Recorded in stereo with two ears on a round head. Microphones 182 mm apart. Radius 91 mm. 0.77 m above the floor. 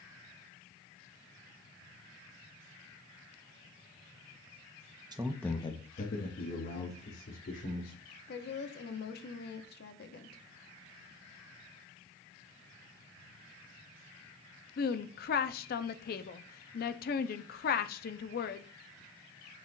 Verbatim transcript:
Something had evidently aroused his suspicions. Credulous and emotionally extravagant. Boone crashed on the table, and I turned and crashed into words.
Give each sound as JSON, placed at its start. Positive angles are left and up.
{"t": 5.1, "sound": "a man speaking", "side_deg": -20, "distance_m": 0.9}
{"t": 8.3, "sound": "a woman speaking", "side_deg": 60, "distance_m": 1.2}
{"t": 14.8, "sound": "a woman speaking", "side_deg": 50, "distance_m": 0.7}